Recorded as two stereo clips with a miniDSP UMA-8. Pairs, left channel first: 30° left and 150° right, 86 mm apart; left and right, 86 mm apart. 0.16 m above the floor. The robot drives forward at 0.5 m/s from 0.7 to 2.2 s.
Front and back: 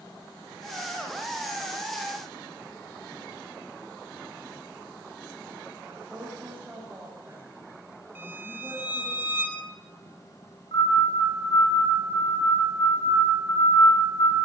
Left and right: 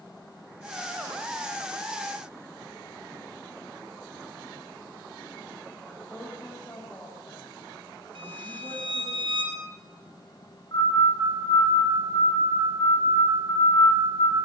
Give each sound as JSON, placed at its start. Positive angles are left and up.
{"t": 5.9, "sound": "a woman speaking", "azimuth_deg": 140, "distance_m": 10.0}
{"t": 8.2, "sound": "a violin", "azimuth_deg": -85, "distance_m": 5.5}
{"t": 10.7, "sound": "a siren", "azimuth_deg": 50, "distance_m": 3.5}